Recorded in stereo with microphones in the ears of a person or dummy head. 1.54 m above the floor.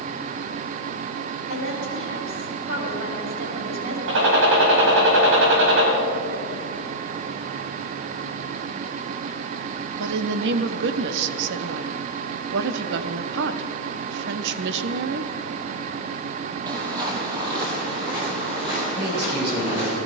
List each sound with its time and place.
1.5 s a woman speaking: 60° right (ahead or behind), 6 m
4.1 s a gunshot: 75° right (ahead or behind), 5 m
10.0 s a woman speaking: 65° right (ahead or behind), 1.0 m
16.7 s footsteps: 20° right (ahead or behind), 3 m; by 19.9 s 25° right (ahead or behind), 5.5 m
18.9 s a man speaking: 55° right (ahead or behind), 7 m